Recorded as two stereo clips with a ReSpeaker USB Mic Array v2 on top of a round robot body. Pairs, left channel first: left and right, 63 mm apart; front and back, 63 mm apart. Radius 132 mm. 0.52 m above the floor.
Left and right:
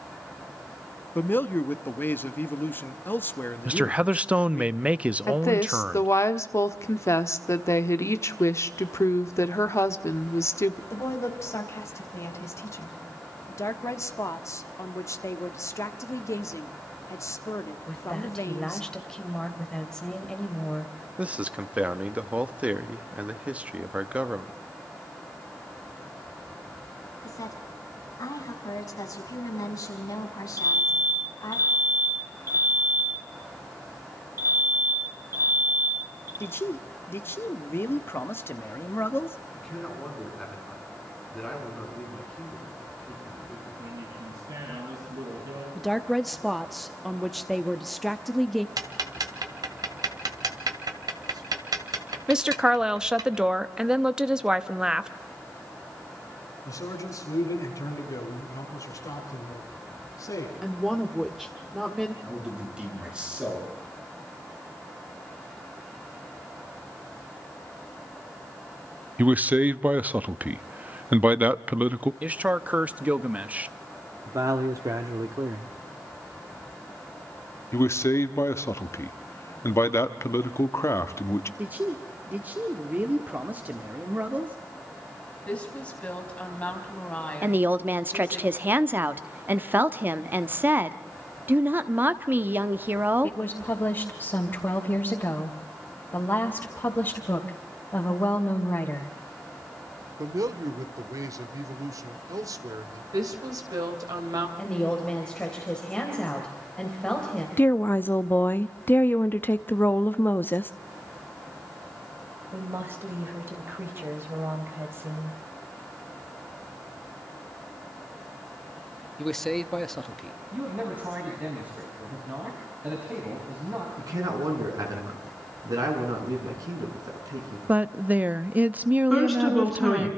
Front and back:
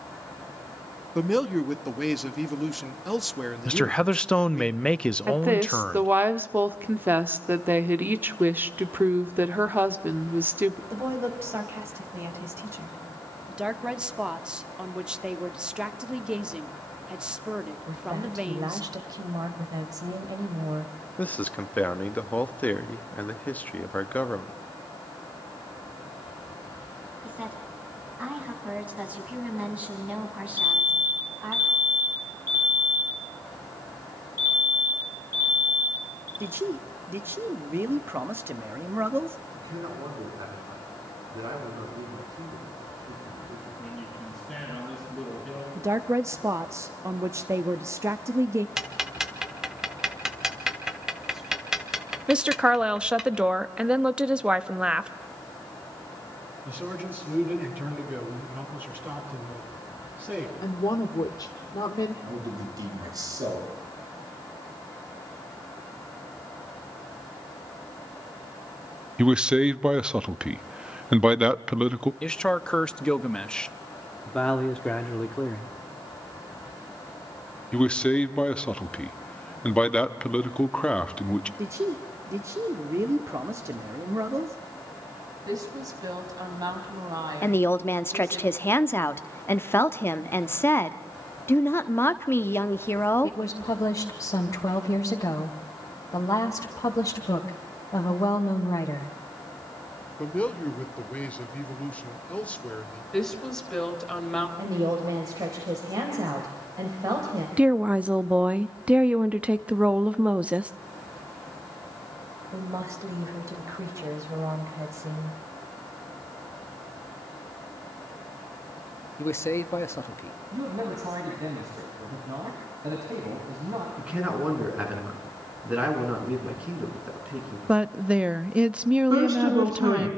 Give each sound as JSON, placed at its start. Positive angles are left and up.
{"t": 1.1, "sound": "a man speaking", "azimuth_deg": 90, "distance_m": 1.1}
{"t": 3.6, "sound": "a man speaking", "azimuth_deg": -55, "distance_m": 0.6}
{"t": 5.3, "sound": "a woman speaking", "azimuth_deg": 125, "distance_m": 1.3}
{"t": 10.9, "sound": "a woman speaking", "azimuth_deg": 130, "distance_m": 4.0}
{"t": 13.5, "sound": "a woman speaking", "azimuth_deg": 105, "distance_m": 1.7}
{"t": 17.9, "sound": "a woman speaking", "azimuth_deg": 170, "distance_m": 3.0}
{"t": 21.2, "sound": "a man speaking", "azimuth_deg": -45, "distance_m": 1.3}
{"t": 27.2, "sound": "a woman speaking", "azimuth_deg": 110, "distance_m": 6.0}
{"t": 30.6, "sound": "a fire alarm", "azimuth_deg": -50, "distance_m": 9.5}
{"t": 36.4, "sound": "a man speaking", "azimuth_deg": 130, "distance_m": 1.5}
{"t": 39.5, "sound": "a man speaking", "azimuth_deg": 170, "distance_m": 8.5}
{"t": 43.8, "sound": "a man speaking", "azimuth_deg": -90, "distance_m": 7.5}
{"t": 45.8, "sound": "a woman speaking", "azimuth_deg": 180, "distance_m": 1.0}
{"t": 48.8, "sound": "ticking", "azimuth_deg": -100, "distance_m": 1.8}
{"t": 52.3, "sound": "a woman speaking", "azimuth_deg": -145, "distance_m": 1.2}
{"t": 56.6, "sound": "a man speaking", "azimuth_deg": 120, "distance_m": 10.0}
{"t": 60.6, "sound": "a woman speaking", "azimuth_deg": -5, "distance_m": 1.6}
{"t": 62.2, "sound": "a man speaking", "azimuth_deg": -165, "distance_m": 9.5}
{"t": 69.2, "sound": "a man speaking", "azimuth_deg": -120, "distance_m": 0.7}
{"t": 72.2, "sound": "a man speaking", "azimuth_deg": -65, "distance_m": 0.9}
{"t": 74.3, "sound": "a man speaking", "azimuth_deg": -75, "distance_m": 1.5}
{"t": 77.7, "sound": "a man speaking", "azimuth_deg": 65, "distance_m": 1.4}
{"t": 81.6, "sound": "a man speaking", "azimuth_deg": -150, "distance_m": 1.8}
{"t": 85.5, "sound": "a woman speaking", "azimuth_deg": 160, "distance_m": 5.0}
{"t": 87.4, "sound": "a woman speaking", "azimuth_deg": -45, "distance_m": 1.3}
{"t": 93.2, "sound": "a woman speaking", "azimuth_deg": 35, "distance_m": 3.0}
{"t": 100.2, "sound": "a man speaking", "azimuth_deg": -70, "distance_m": 1.8}
{"t": 103.1, "sound": "a woman speaking", "azimuth_deg": -85, "distance_m": 3.5}
{"t": 104.6, "sound": "a woman speaking", "azimuth_deg": 165, "distance_m": 4.0}
{"t": 107.6, "sound": "a woman speaking", "azimuth_deg": 120, "distance_m": 0.8}
{"t": 112.5, "sound": "a woman speaking", "azimuth_deg": -145, "distance_m": 3.5}
{"t": 119.2, "sound": "a man speaking", "azimuth_deg": 5, "distance_m": 1.2}
{"t": 120.5, "sound": "a man speaking", "azimuth_deg": -155, "distance_m": 6.0}
{"t": 124.0, "sound": "a man speaking", "azimuth_deg": -115, "distance_m": 7.0}
{"t": 127.7, "sound": "a woman speaking", "azimuth_deg": -125, "distance_m": 0.7}
{"t": 129.1, "sound": "a woman speaking", "azimuth_deg": 180, "distance_m": 7.5}